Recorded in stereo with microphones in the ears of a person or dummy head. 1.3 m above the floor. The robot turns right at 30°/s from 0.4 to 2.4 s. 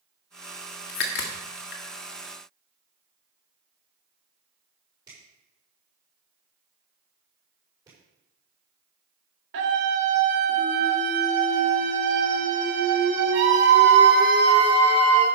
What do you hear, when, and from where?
0.9 s a crack: 75° left (ahead or behind), 1.5 m; by 1.8 s 65° left (ahead or behind), 1.5 m
5.1 s a finger snap: 25° right (ahead or behind), 5.5 m
9.5 s a scream: 65° right (ahead or behind), 2.5 m